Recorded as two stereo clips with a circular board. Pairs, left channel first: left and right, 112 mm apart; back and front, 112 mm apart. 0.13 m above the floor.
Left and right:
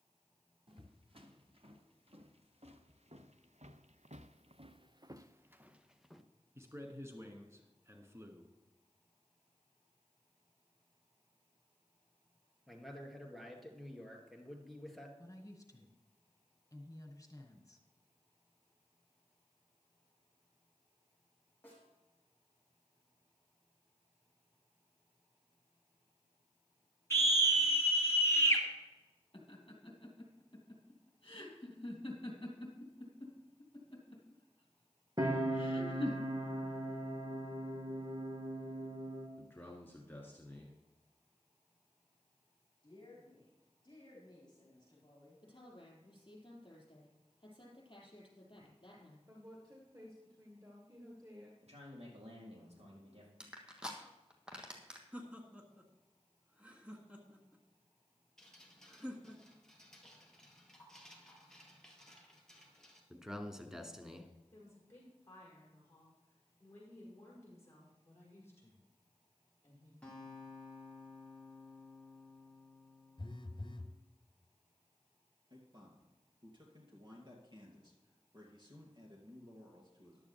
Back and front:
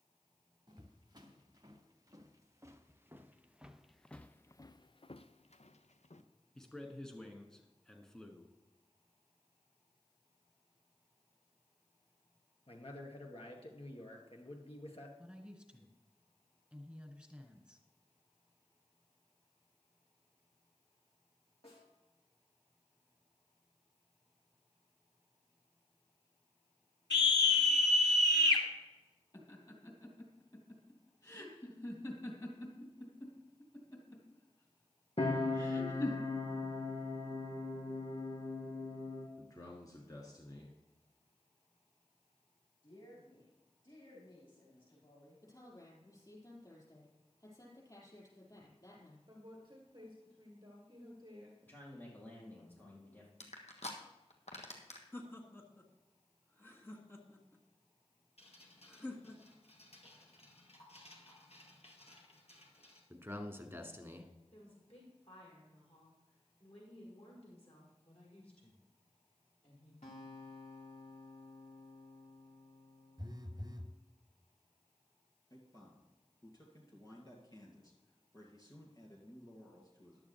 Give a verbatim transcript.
He spread his wings and flew. My mother had arrived at New York and would be with us. But I used to, and he understands. The drums of destiny. Dear me, dear me, said Mister Bowley. The telegram, received on Thursday, had sent the cashier to the bank that night. Of what took place between Don Quixote and... Trying to make a landing is going to be different. The drums of destiny. There was a big fire in the hall, and when he had warmed himself, what I used to, and he... Ike Bond, who took him to Wyandotte, Kansas, where he soon added new laurels to his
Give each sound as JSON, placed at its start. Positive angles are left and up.
{"t": 0.7, "sound": "footsteps", "azimuth_deg": -50, "distance_m": 2.5}
{"t": 6.5, "sound": "a man speaking", "azimuth_deg": -105, "distance_m": 1.2}
{"t": 12.7, "sound": "a man speaking", "azimuth_deg": 180, "distance_m": 1.9}
{"t": 15.2, "sound": "a woman speaking", "azimuth_deg": 75, "distance_m": 1.4}
{"t": 21.6, "sound": "a snare drum", "azimuth_deg": 165, "distance_m": 4.5}
{"t": 27.1, "sound": "a scream", "azimuth_deg": 150, "distance_m": 3.0}
{"t": 29.3, "sound": "laughter", "azimuth_deg": 130, "distance_m": 3.0}
{"t": 35.2, "sound": "a piano", "azimuth_deg": -145, "distance_m": 2.5}
{"t": 39.4, "sound": "a man speaking", "azimuth_deg": 150, "distance_m": 1.3}
{"t": 42.8, "sound": "a woman speaking", "azimuth_deg": 140, "distance_m": 5.5}
{"t": 45.4, "sound": "a woman speaking", "azimuth_deg": 125, "distance_m": 4.5}
{"t": 49.3, "sound": "a woman speaking", "azimuth_deg": -40, "distance_m": 2.0}
{"t": 51.6, "sound": "a man speaking", "azimuth_deg": -105, "distance_m": 4.0}
{"t": 53.4, "sound": "crushing", "azimuth_deg": -170, "distance_m": 1.5}
{"t": 55.1, "sound": "laughter", "azimuth_deg": -150, "distance_m": 1.8}
{"t": 58.4, "sound": "dripping", "azimuth_deg": 175, "distance_m": 2.0}
{"t": 63.1, "sound": "a man speaking", "azimuth_deg": -10, "distance_m": 1.0}
{"t": 64.5, "sound": "a woman speaking", "azimuth_deg": 155, "distance_m": 6.5}
{"t": 68.0, "sound": "a woman speaking", "azimuth_deg": 155, "distance_m": 5.5}
{"t": 70.0, "sound": "a guitar", "azimuth_deg": 170, "distance_m": 4.5}
{"t": 73.2, "sound": "a phone buzzing", "azimuth_deg": 50, "distance_m": 0.7}
{"t": 75.5, "sound": "a man speaking", "azimuth_deg": -130, "distance_m": 2.5}